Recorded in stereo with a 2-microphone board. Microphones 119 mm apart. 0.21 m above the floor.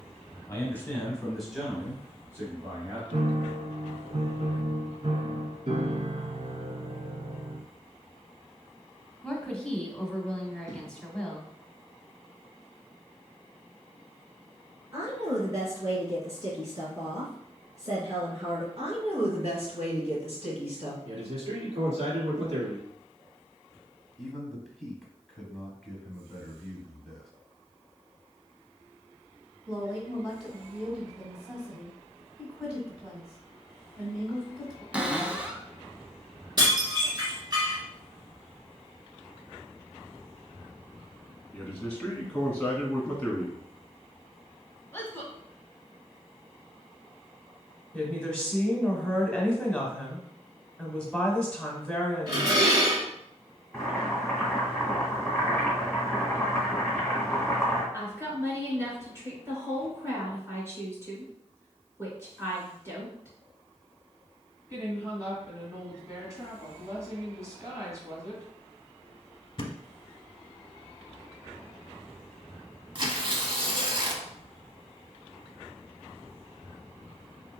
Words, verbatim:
I understand from this gentleman, signifying that, nor could he, overruling her against her will. I know the best way to get the sticky stuff off, said Helen Harding. I know the best way to get the sticky stuff. Yet his history coincided with what they were. Even the peak could not give him a better view than this. Lolling reluctantly yielded to the necessity, he quitted the place and mingled with the people. Yet his history coincided with my theory. Let's go. He had neither seen nor heard anything of him, and was by this time very uneasy. I've got money enough to treat the whole crowd if I choose to, which I don't. Getting hung up in an old bear trap, a blessing in disguise, was it?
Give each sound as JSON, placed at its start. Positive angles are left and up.
{"t": 0.5, "sound": "a man speaking", "side_deg": 20, "distance_m": 1.3}
{"t": 3.1, "sound": "a piano", "side_deg": -55, "distance_m": 0.6}
{"t": 9.2, "sound": "a woman speaking", "side_deg": 10, "distance_m": 1.0}
{"t": 10.7, "sound": "an explosion", "side_deg": -25, "distance_m": 1.8}
{"t": 14.9, "sound": "a woman speaking", "side_deg": -30, "distance_m": 2.0}
{"t": 18.8, "sound": "a woman speaking", "side_deg": -55, "distance_m": 2.0}
{"t": 21.1, "sound": "a man speaking", "side_deg": -55, "distance_m": 1.7}
{"t": 24.2, "sound": "a man speaking", "side_deg": 5, "distance_m": 1.2}
{"t": 29.7, "sound": "a woman speaking", "side_deg": -10, "distance_m": 1.7}
{"t": 34.9, "sound": "a cupboard door", "side_deg": -10, "distance_m": 0.6}
{"t": 36.6, "sound": "dishes clattering", "side_deg": -35, "distance_m": 1.7}
{"t": 41.5, "sound": "a man speaking", "side_deg": 5, "distance_m": 1.7}
{"t": 44.9, "sound": "a woman speaking", "side_deg": 20, "distance_m": 1.1}
{"t": 47.9, "sound": "a woman speaking", "side_deg": 5, "distance_m": 1.1}
{"t": 52.3, "sound": "dishes clattering", "side_deg": -40, "distance_m": 1.4}
{"t": 53.7, "sound": "boiling", "side_deg": 5, "distance_m": 1.8}
{"t": 57.9, "sound": "a woman speaking", "side_deg": -25, "distance_m": 2.0}
{"t": 64.7, "sound": "a woman speaking", "side_deg": -30, "distance_m": 1.9}
{"t": 69.6, "sound": "a thud", "side_deg": 45, "distance_m": 0.6}
{"t": 73.0, "sound": "tearing paper", "side_deg": -45, "distance_m": 0.8}